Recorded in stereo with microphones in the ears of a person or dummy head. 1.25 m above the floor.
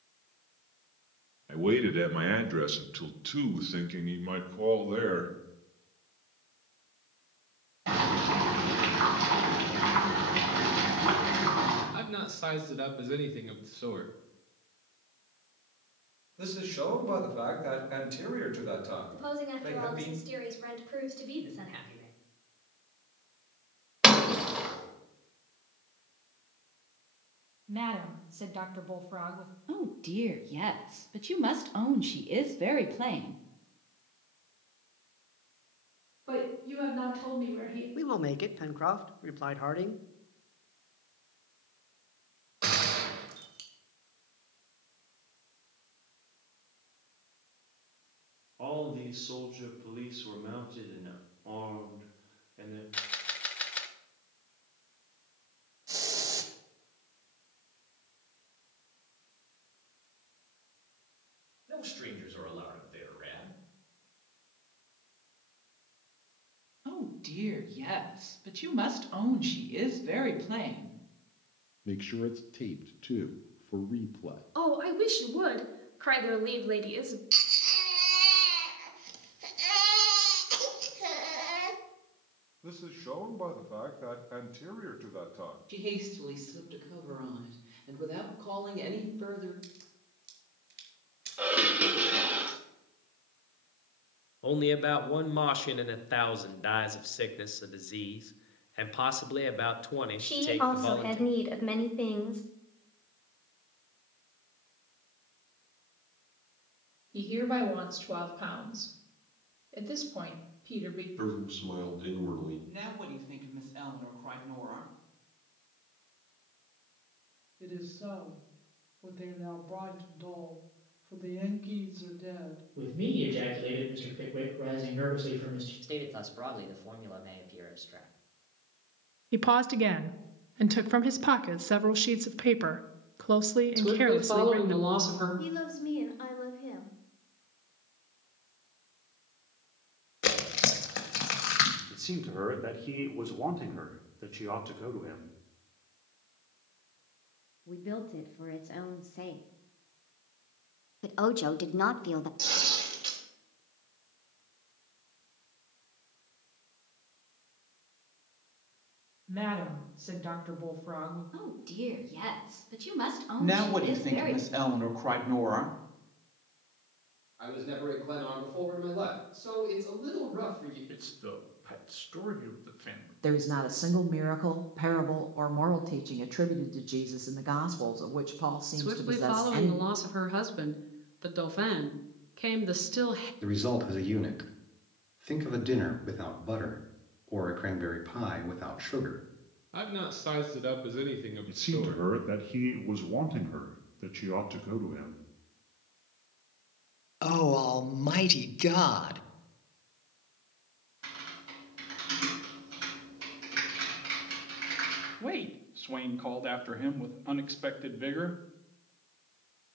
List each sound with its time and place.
1.5 s a man speaking: 35° right (ahead or behind), 1.2 m; by 5.3 s 40° right (ahead or behind), 2.5 m
7.9 s boiling: 80° right, 5.5 m
11.9 s a man speaking: 55° right (ahead or behind), 1.5 m
16.4 s a man speaking: 80° right, 5.5 m
19.1 s a woman speaking: 75° right (ahead or behind), 5 m
24.0 s breaking glass: 5° right (ahead or behind), 2.5 m
27.7 s a woman speaking: 35° right (ahead or behind), 1.2 m
29.7 s a woman speaking: 35° right (ahead or behind), 0.9 m
36.3 s a woman speaking: 85° right, 5 m
38.0 s a man speaking: 80° left, 0.7 m
42.6 s a gunshot: 50° right (ahead or behind), 0.8 m
48.6 s a man speaking: 50° right (ahead or behind), 2 m
52.9 s a camera shutter: 10° left (ahead or behind), 1.1 m
55.9 s a hiss: 20° right (ahead or behind), 1.5 m
61.7 s a man speaking: 75° right (ahead or behind), 6 m
66.8 s a woman speaking: 55° right (ahead or behind), 2.5 m
71.8 s a man speaking: 35° left (ahead or behind), 0.5 m
74.5 s a woman speaking: 70° right (ahead or behind), 1.6 m
77.3 s a baby crying: 50° right (ahead or behind), 1.6 m
82.6 s a man speaking: 15° right (ahead or behind), 1.1 m
85.7 s a woman speaking: 65° right (ahead or behind), 3.5 m
89.6 s a crack: 65° right (ahead or behind), 4.5 m
91.4 s dishes clattering: 10° right (ahead or behind), 1.0 m
94.4 s a man speaking: 60° left (ahead or behind), 0.9 m
100.2 s a woman speaking: 5° left (ahead or behind), 1.4 m
107.1 s a woman speaking: 20° right (ahead or behind), 2.5 m
111.2 s a man speaking: 80° right, 6.5 m
112.7 s a woman speaking: 45° right (ahead or behind), 2.5 m
117.6 s a woman speaking: 10° right (ahead or behind), 2.5 m
122.8 s a man speaking: 60° right (ahead or behind), 4 m
125.8 s a man speaking: 15° right (ahead or behind), 1.8 m
129.3 s a woman speaking: 55° right (ahead or behind), 0.6 m
133.8 s a woman speaking: 25° right (ahead or behind), 3 m
135.4 s a woman speaking: 45° left (ahead or behind), 1.3 m
140.2 s tearing paper: 55° left (ahead or behind), 1.1 m
141.9 s a man speaking: 20° right (ahead or behind), 1.4 m
147.7 s a woman speaking: 50° left (ahead or behind), 0.8 m
151.0 s a woman speaking: 75° left (ahead or behind), 0.6 m
152.4 s tearing paper: 30° right (ahead or behind), 3 m
159.3 s a woman speaking: 10° right (ahead or behind), 1.7 m
161.3 s a woman speaking: 80° right, 2 m
163.4 s a woman speaking: 20° right (ahead or behind), 1.8 m
167.4 s a man speaking: 70° right (ahead or behind), 3.5 m
170.9 s a man speaking: 75° right (ahead or behind), 1.9 m
173.2 s a woman speaking: 75° right (ahead or behind), 0.7 m
178.8 s a woman speaking: 75° right (ahead or behind), 1.2 m
183.4 s a man speaking: 5° right (ahead or behind), 3 m
189.7 s a man speaking: 55° right (ahead or behind), 0.9 m
191.5 s a man speaking: 65° right (ahead or behind), 0.9 m
197.2 s a man speaking: 55° left (ahead or behind), 0.7 m
201.0 s typing on a keyboard: 80° right, 5 m
205.2 s a man speaking: 10° right (ahead or behind), 1.5 m